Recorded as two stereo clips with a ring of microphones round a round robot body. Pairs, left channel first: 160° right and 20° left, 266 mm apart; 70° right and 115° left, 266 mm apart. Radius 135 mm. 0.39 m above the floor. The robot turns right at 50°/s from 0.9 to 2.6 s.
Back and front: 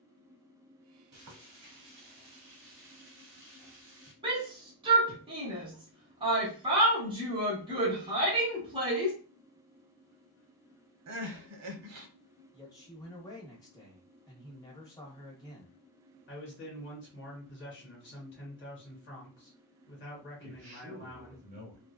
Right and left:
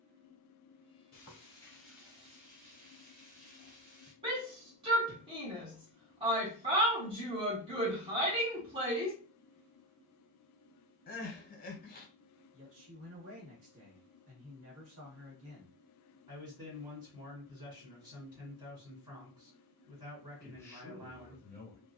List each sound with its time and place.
1.1 s frying: 10° right, 1.2 m; by 4.1 s 60° left, 1.2 m
4.2 s a shout: 70° left, 1.0 m
11.1 s crying: 10° right, 0.7 m
12.5 s a man speaking: 130° left, 1.2 m
16.3 s a man speaking: 175° right, 1.9 m
20.4 s a man speaking: straight ahead, 1.3 m